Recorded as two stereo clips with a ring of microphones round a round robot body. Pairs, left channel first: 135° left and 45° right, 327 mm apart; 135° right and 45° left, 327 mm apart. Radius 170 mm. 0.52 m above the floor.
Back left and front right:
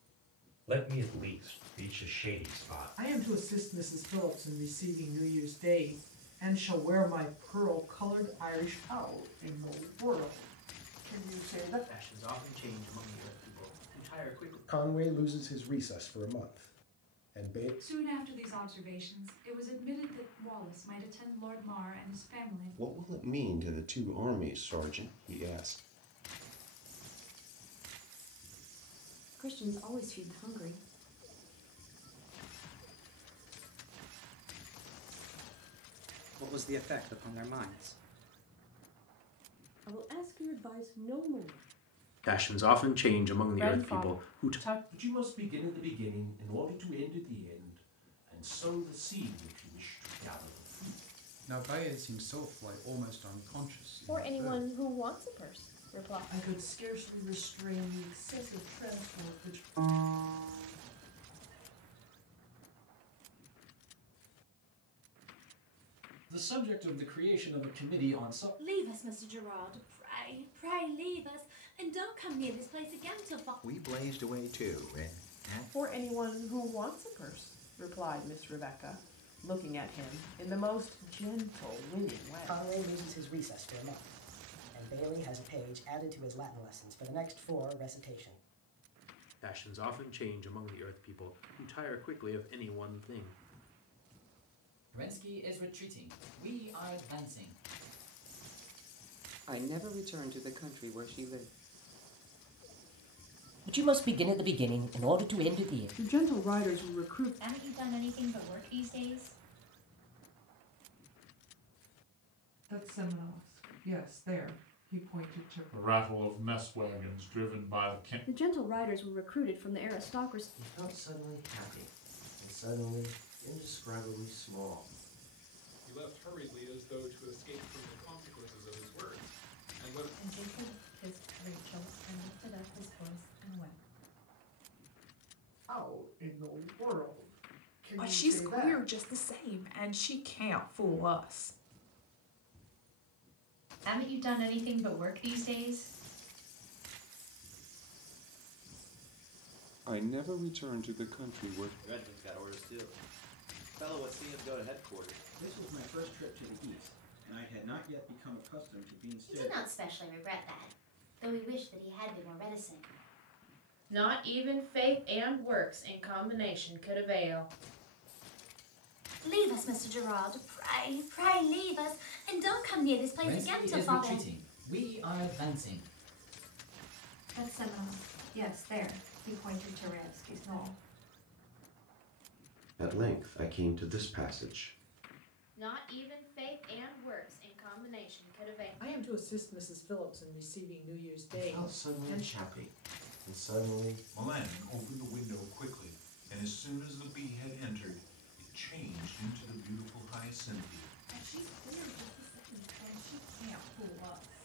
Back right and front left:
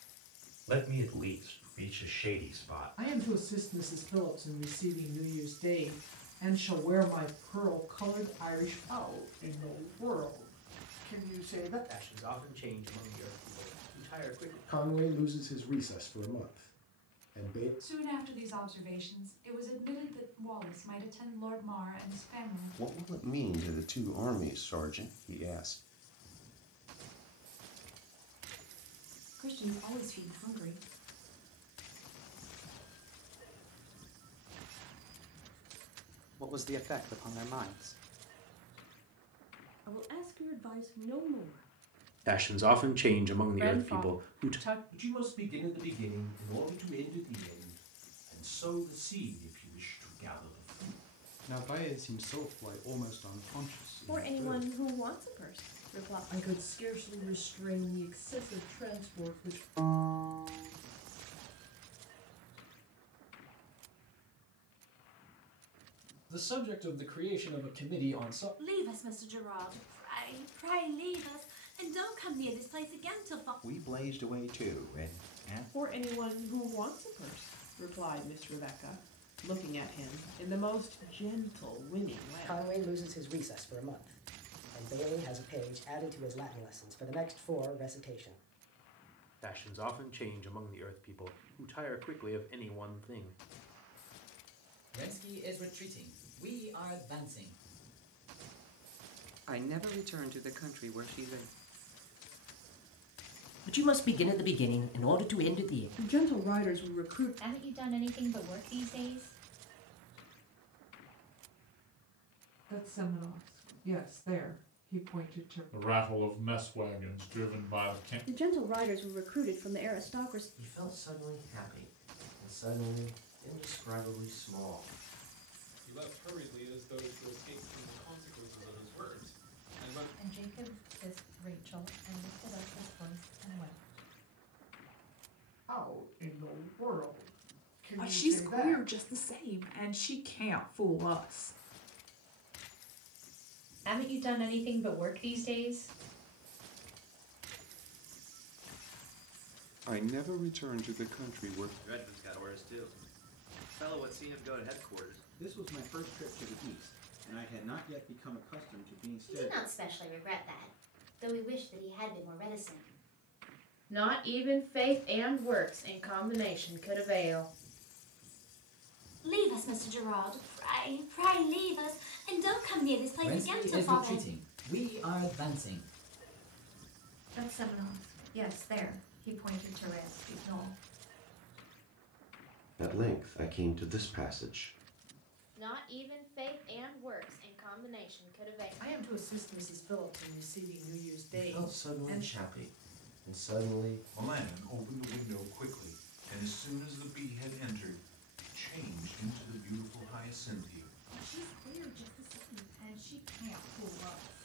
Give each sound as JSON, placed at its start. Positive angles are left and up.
{"t": 0.7, "sound": "a man speaking", "azimuth_deg": 25, "distance_m": 2.5}
{"t": 3.0, "sound": "a woman speaking", "azimuth_deg": -30, "distance_m": 4.0}
{"t": 8.9, "sound": "a man speaking", "azimuth_deg": -25, "distance_m": 4.5}
{"t": 11.9, "sound": "a man speaking", "azimuth_deg": 110, "distance_m": 2.5}
{"t": 14.7, "sound": "a man speaking", "azimuth_deg": 175, "distance_m": 1.1}
{"t": 17.8, "sound": "a woman speaking", "azimuth_deg": 5, "distance_m": 3.5}
{"t": 22.8, "sound": "a man speaking", "azimuth_deg": -70, "distance_m": 0.9}
{"t": 29.4, "sound": "a woman speaking", "azimuth_deg": 45, "distance_m": 1.8}
{"t": 36.4, "sound": "a man speaking", "azimuth_deg": -25, "distance_m": 0.8}
{"t": 39.9, "sound": "a woman speaking", "azimuth_deg": 35, "distance_m": 1.0}
{"t": 42.3, "sound": "a man speaking", "azimuth_deg": 105, "distance_m": 1.0}
{"t": 43.6, "sound": "a woman speaking", "azimuth_deg": 60, "distance_m": 1.3}
{"t": 44.9, "sound": "a man speaking", "azimuth_deg": 5, "distance_m": 2.5}
{"t": 51.5, "sound": "a man speaking", "azimuth_deg": -75, "distance_m": 1.0}
{"t": 54.1, "sound": "a woman speaking", "azimuth_deg": -170, "distance_m": 1.0}
{"t": 56.3, "sound": "a woman speaking", "azimuth_deg": -40, "distance_m": 4.0}
{"t": 59.8, "sound": "a piano", "azimuth_deg": -30, "distance_m": 0.5}
{"t": 66.3, "sound": "a man speaking", "azimuth_deg": -35, "distance_m": 3.0}
{"t": 68.6, "sound": "a woman speaking", "azimuth_deg": 15, "distance_m": 1.8}
{"t": 73.6, "sound": "a man speaking", "azimuth_deg": 170, "distance_m": 0.9}
{"t": 75.7, "sound": "a woman speaking", "azimuth_deg": -155, "distance_m": 1.2}
{"t": 82.5, "sound": "a man speaking", "azimuth_deg": -45, "distance_m": 1.5}
{"t": 89.4, "sound": "a man speaking", "azimuth_deg": 145, "distance_m": 1.1}
{"t": 94.9, "sound": "a man speaking", "azimuth_deg": -15, "distance_m": 3.0}
{"t": 99.5, "sound": "a man speaking", "azimuth_deg": 25, "distance_m": 0.9}
{"t": 103.7, "sound": "a man speaking", "azimuth_deg": -110, "distance_m": 0.8}
{"t": 106.0, "sound": "a woman speaking", "azimuth_deg": -155, "distance_m": 1.3}
{"t": 107.4, "sound": "a woman speaking", "azimuth_deg": -40, "distance_m": 3.5}
{"t": 112.7, "sound": "a woman speaking", "azimuth_deg": -30, "distance_m": 3.5}
{"t": 115.7, "sound": "a man speaking", "azimuth_deg": -20, "distance_m": 4.0}
{"t": 118.3, "sound": "a woman speaking", "azimuth_deg": 100, "distance_m": 0.9}
{"t": 120.6, "sound": "a man speaking", "azimuth_deg": -5, "distance_m": 3.5}
{"t": 125.9, "sound": "a man speaking", "azimuth_deg": 80, "distance_m": 2.5}
{"t": 130.2, "sound": "a woman speaking", "azimuth_deg": 135, "distance_m": 3.0}
{"t": 135.7, "sound": "a man speaking", "azimuth_deg": -15, "distance_m": 5.0}
{"t": 138.0, "sound": "a woman speaking", "azimuth_deg": 165, "distance_m": 1.2}
{"t": 143.8, "sound": "a woman speaking", "azimuth_deg": -25, "distance_m": 3.5}
{"t": 149.9, "sound": "a man speaking", "azimuth_deg": 10, "distance_m": 0.7}
{"t": 151.8, "sound": "a man speaking", "azimuth_deg": 20, "distance_m": 1.7}
{"t": 155.4, "sound": "a man speaking", "azimuth_deg": -35, "distance_m": 5.0}
{"t": 159.3, "sound": "a woman speaking", "azimuth_deg": -20, "distance_m": 4.0}
{"t": 163.9, "sound": "a woman speaking", "azimuth_deg": -40, "distance_m": 3.5}
{"t": 169.2, "sound": "a woman speaking", "azimuth_deg": 155, "distance_m": 1.7}
{"t": 173.2, "sound": "a man speaking", "azimuth_deg": -40, "distance_m": 4.0}
{"t": 177.3, "sound": "a woman speaking", "azimuth_deg": -10, "distance_m": 3.0}
{"t": 182.8, "sound": "a man speaking", "azimuth_deg": -10, "distance_m": 1.4}
{"t": 185.6, "sound": "a woman speaking", "azimuth_deg": 120, "distance_m": 2.5}
{"t": 188.8, "sound": "a woman speaking", "azimuth_deg": 60, "distance_m": 2.0}
{"t": 191.3, "sound": "a man speaking", "azimuth_deg": -15, "distance_m": 4.5}
{"t": 194.1, "sound": "a man speaking", "azimuth_deg": 105, "distance_m": 3.5}
{"t": 201.1, "sound": "a woman speaking", "azimuth_deg": -25, "distance_m": 4.0}